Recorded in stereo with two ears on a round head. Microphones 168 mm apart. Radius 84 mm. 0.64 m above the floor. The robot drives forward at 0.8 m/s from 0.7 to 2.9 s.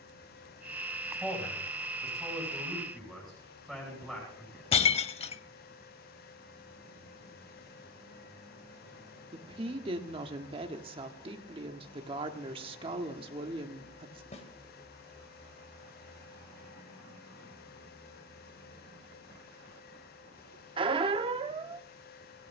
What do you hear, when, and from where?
1.1 s a man speaking: centre (ahead or behind), 5 m
4.7 s breaking glass: 30° left (ahead or behind), 0.6 m
9.3 s a woman speaking: 30° right (ahead or behind), 1.4 m
14.3 s a snare drum: 40° left (ahead or behind), 2.5 m
20.8 s a squeak: 25° right (ahead or behind), 0.6 m